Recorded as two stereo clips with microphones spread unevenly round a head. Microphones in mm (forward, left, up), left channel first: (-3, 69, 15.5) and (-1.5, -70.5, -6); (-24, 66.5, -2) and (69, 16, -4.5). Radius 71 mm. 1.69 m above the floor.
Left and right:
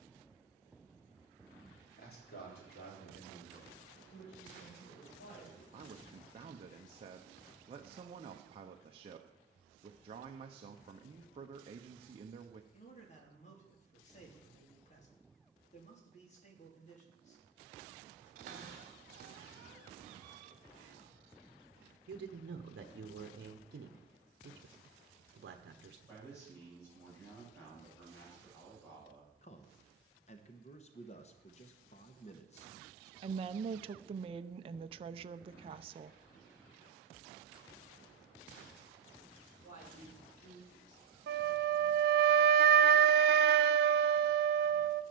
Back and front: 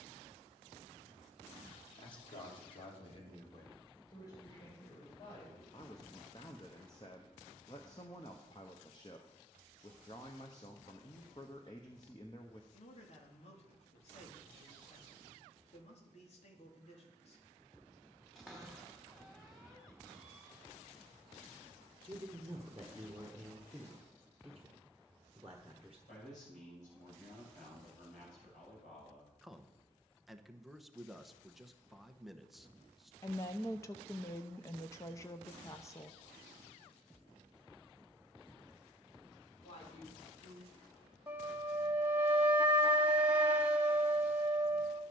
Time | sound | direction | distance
2.0 | a man speaking | 110° left | 4 m
4.1 | a woman speaking | 105° left | 7.5 m
5.7 | a man speaking | 145° right | 0.9 m
12.7 | a man speaking | 130° left | 3 m
18.4 | a cupboard door | 120° right | 2 m
22.1 | a man speaking | 115° right | 1.1 m
26.1 | a man speaking | 160° left | 9 m
29.4 | a man speaking | 60° left | 1.1 m
33.2 | a woman speaking | 145° right | 0.7 m
39.6 | a woman speaking | 125° left | 6.5 m
41.3 | a flute | 110° right | 0.7 m